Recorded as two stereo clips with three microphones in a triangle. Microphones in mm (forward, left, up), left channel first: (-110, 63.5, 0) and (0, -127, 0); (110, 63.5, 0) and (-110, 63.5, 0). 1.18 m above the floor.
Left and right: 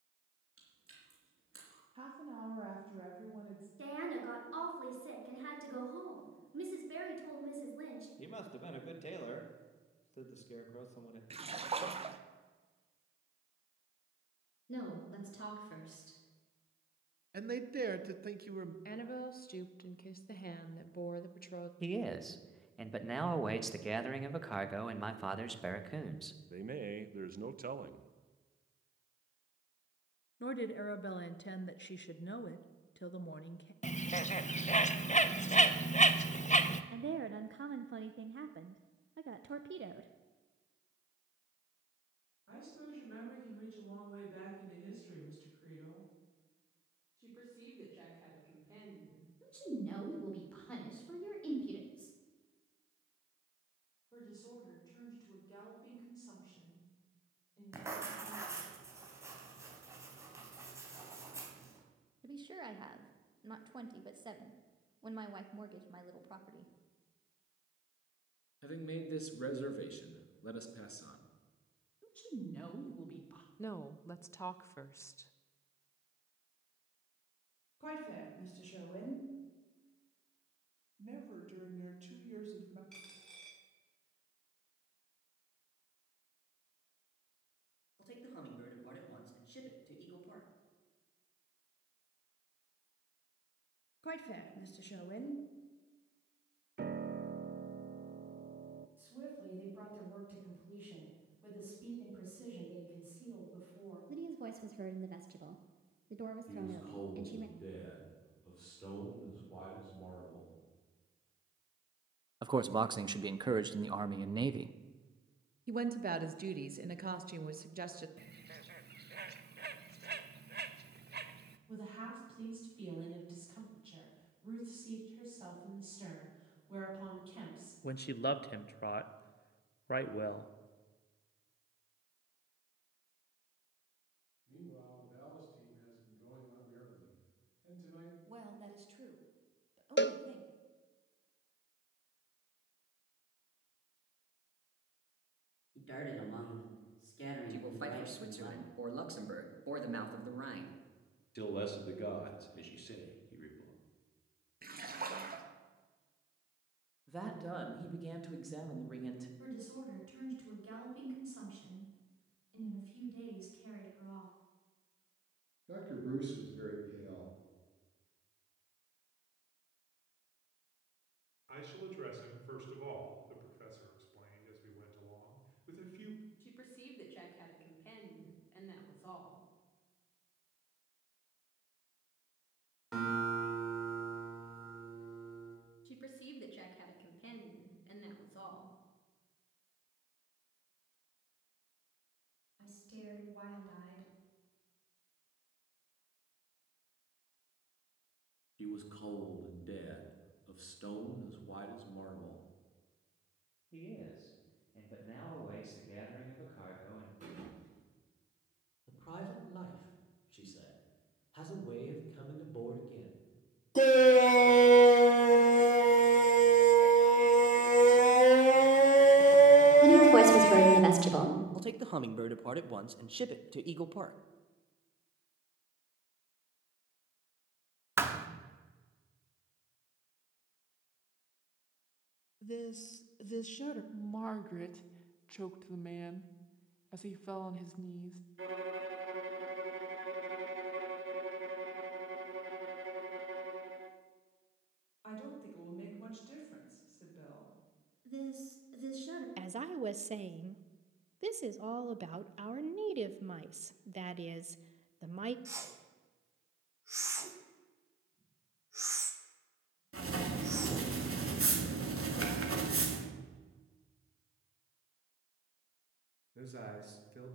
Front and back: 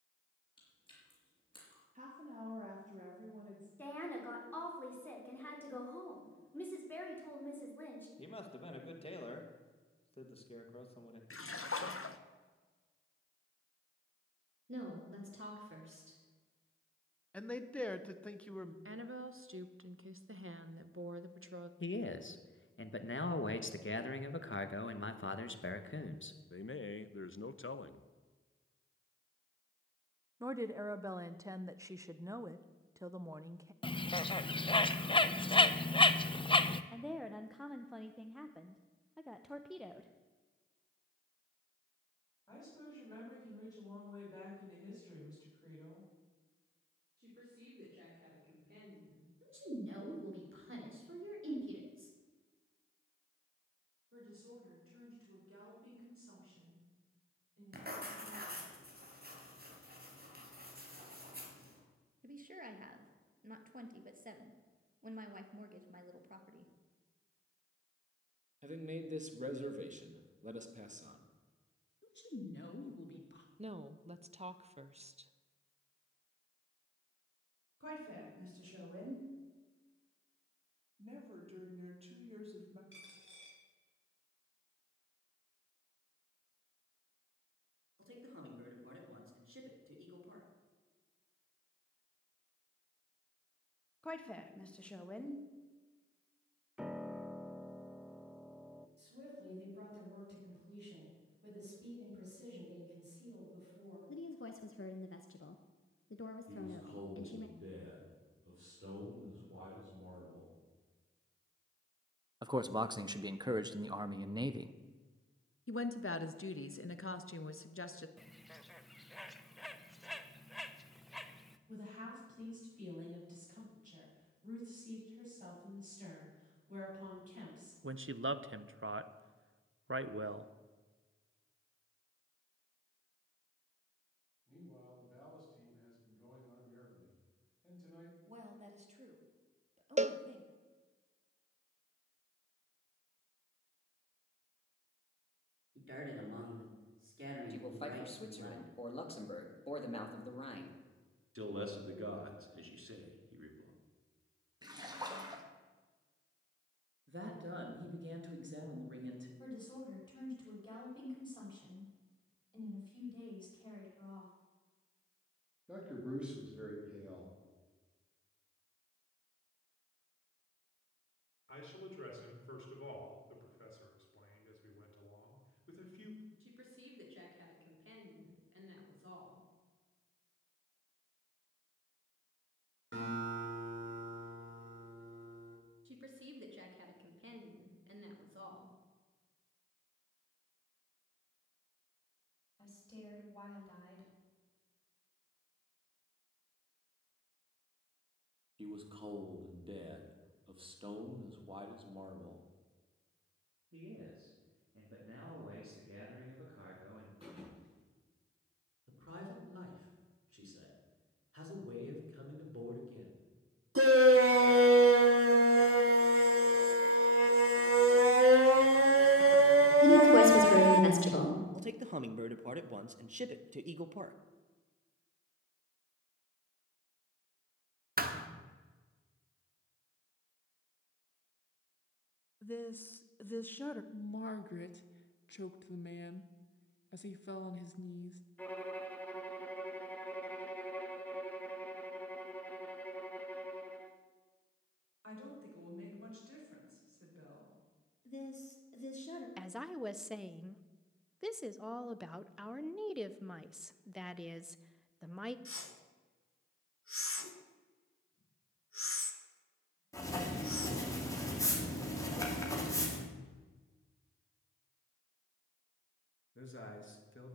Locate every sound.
0.6 s chewing: 70° right, 5 m
1.9 s a woman speaking: 125° right, 1.9 m
3.8 s a woman speaking: 80° right, 3.5 m
8.2 s a man speaking: 65° left, 1.8 m
11.3 s a splash: straight ahead, 0.9 m
14.7 s a woman speaking: 150° left, 2.5 m
17.3 s a man speaking: 80° right, 0.8 m
18.9 s a woman speaking: 165° left, 1.0 m
21.8 s a man speaking: 30° left, 1.1 m
26.5 s a man speaking: 15° right, 0.7 m
30.4 s a woman speaking: 105° left, 0.6 m
33.8 s a bird: 70° left, 0.6 m
36.9 s a woman speaking: 90° right, 0.6 m
42.5 s a woman speaking: 75° right, 6 m
47.2 s a woman speaking: 135° right, 3.5 m
49.4 s a woman speaking: 155° right, 3.5 m
54.1 s a woman speaking: 165° right, 5.5 m
57.7 s writing: 135° right, 3 m
62.2 s a woman speaking: 130° right, 1.3 m
68.6 s a man speaking: 125° left, 1.5 m
72.0 s a woman speaking: 35° left, 2.5 m
73.6 s a woman speaking: 175° right, 0.6 m
77.8 s a woman speaking: straight behind, 4 m
81.0 s a woman speaking: 120° right, 3 m
82.9 s a dropped coin: 150° right, 4 m
88.0 s a man speaking: 160° left, 4 m
94.0 s a woman speaking: 85° left, 1.5 m
96.8 s a piano: 95° right, 0.6 m
99.0 s a woman speaking: 140° right, 8 m
104.1 s a woman speaking: 15° right, 0.8 m
106.5 s a man speaking: 155° right, 4.5 m
112.4 s a man speaking: 120° right, 0.7 m
115.7 s a woman speaking: 15° right, 0.9 m
118.2 s a bird: 90° right, 0.7 m
121.7 s a woman speaking: 125° right, 8 m
127.8 s a man speaking: 160° left, 0.7 m
134.5 s a man speaking: 90° right, 7 m
138.3 s a woman speaking: 120° right, 2.5 m
140.0 s a cowbell: 130° left, 0.5 m
145.8 s a man speaking: 150° left, 3.5 m
147.5 s a man speaking: 60° right, 1.9 m
151.3 s a man speaking: 165° left, 2.5 m
154.6 s a splash: 110° right, 1.5 m
157.1 s a woman speaking: 150° right, 2 m
159.4 s a woman speaking: 70° right, 5.5 m
165.7 s a man speaking: 95° right, 3 m
171.5 s a man speaking: 30° right, 3 m
176.4 s a woman speaking: 160° right, 4 m
182.9 s a guitar: 150° right, 5 m
185.8 s a woman speaking: 150° left, 2.0 m
192.6 s a woman speaking: 70° right, 7.5 m
198.6 s a man speaking: 115° left, 2 m
203.7 s a man speaking: straight behind, 2.5 m
207.2 s a thud: 115° right, 7.5 m
208.9 s a man speaking: 175° right, 4 m
213.8 s a shout: 175° left, 0.9 m
219.8 s a woman speaking: 25° left, 3 m
221.6 s a man speaking: 125° right, 0.7 m
228.0 s a thud: 140° right, 1.2 m
232.4 s a woman speaking: 80° left, 0.8 m
233.9 s a woman speaking: 35° left, 0.9 m
238.4 s a violin: 80° right, 1.1 m
245.0 s a woman speaking: 175° right, 5 m
248.1 s a woman speaking: 55° right, 2.5 m
249.4 s a woman speaking: 95° right, 0.5 m
255.4 s a whoosh: 15° left, 1.0 m
259.9 s writing: 75° right, 2.5 m
266.4 s a man speaking: 25° right, 2 m